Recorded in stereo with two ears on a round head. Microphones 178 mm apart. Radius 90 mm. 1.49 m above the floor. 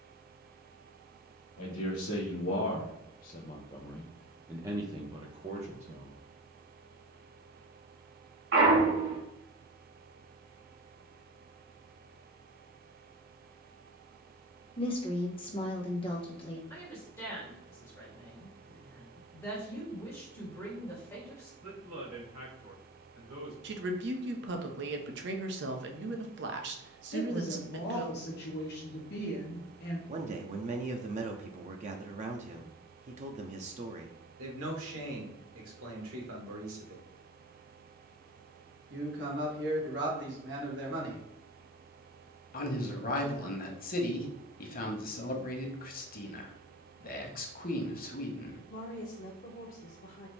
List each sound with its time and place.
1.6 s a man speaking: 85° left, 1.2 m; by 6.2 s 40° right (ahead or behind), 1.5 m
8.5 s a clunk: 75° right (ahead or behind), 2 m
14.8 s a woman speaking: 25° left (ahead or behind), 1.2 m
16.7 s a woman speaking: 15° left (ahead or behind), 1.7 m
21.6 s a man speaking: 85° right, 2.5 m
23.6 s a woman speaking: 55° right (ahead or behind), 0.8 m
27.1 s a woman speaking: 50° left (ahead or behind), 1.0 m
30.1 s a man speaking: 35° right (ahead or behind), 0.5 m
34.4 s a man speaking: 85° right, 1.7 m
38.9 s a man speaking: 55° right (ahead or behind), 1.6 m
42.5 s a man speaking: 50° left (ahead or behind), 1.1 m
48.7 s a woman speaking: 45° left (ahead or behind), 0.7 m